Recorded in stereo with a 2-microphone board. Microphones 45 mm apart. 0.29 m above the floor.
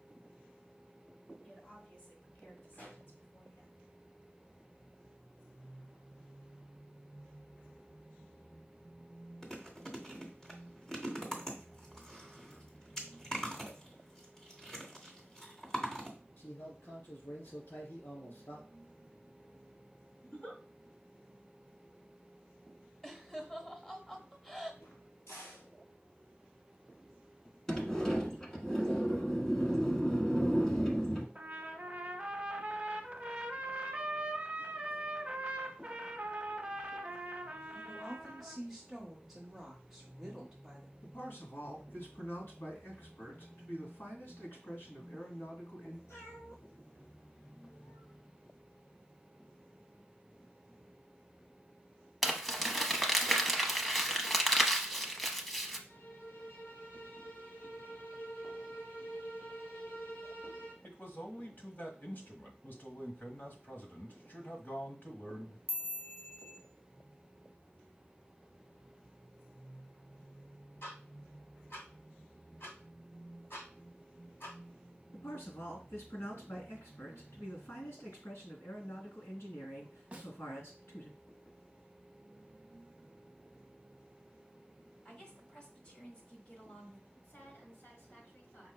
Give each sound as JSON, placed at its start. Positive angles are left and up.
{"t": 1.4, "sound": "a woman speaking", "side_deg": 15, "distance_m": 1.8}
{"t": 2.7, "sound": "a pop", "side_deg": 35, "distance_m": 1.8}
{"t": 9.4, "sound": "chewing", "side_deg": 10, "distance_m": 1.6}
{"t": 16.4, "sound": "a man speaking", "side_deg": 55, "distance_m": 3.5}
{"t": 20.2, "sound": "a giggle", "side_deg": 45, "distance_m": 2.0}
{"t": 23.0, "sound": "laughter", "side_deg": 10, "distance_m": 0.9}
{"t": 24.8, "sound": "a crack", "side_deg": 70, "distance_m": 2.5}
{"t": 27.7, "sound": "a sliding door", "side_deg": 10, "distance_m": 1.0}
{"t": 31.4, "sound": "a trumpet", "side_deg": -30, "distance_m": 0.9}
{"t": 37.8, "sound": "a woman speaking", "side_deg": 0, "distance_m": 1.2}
{"t": 41.0, "sound": "a man speaking", "side_deg": 55, "distance_m": 2.5}
{"t": 46.1, "sound": "a cat meowing", "side_deg": 75, "distance_m": 3.0}
{"t": 52.2, "sound": "crumpling", "side_deg": 0, "distance_m": 0.7}
{"t": 55.9, "sound": "a violin", "side_deg": 45, "distance_m": 2.5}
{"t": 60.8, "sound": "a man speaking", "side_deg": 45, "distance_m": 1.4}
{"t": 65.7, "sound": "a chime", "side_deg": 50, "distance_m": 0.8}
{"t": 70.8, "sound": "ticking", "side_deg": 55, "distance_m": 2.0}
{"t": 75.1, "sound": "a man speaking", "side_deg": 65, "distance_m": 3.0}
{"t": 80.1, "sound": "a snare drum", "side_deg": -30, "distance_m": 0.8}
{"t": 85.0, "sound": "a woman speaking", "side_deg": 30, "distance_m": 1.5}
{"t": 87.1, "sound": "a woman speaking", "side_deg": 50, "distance_m": 2.5}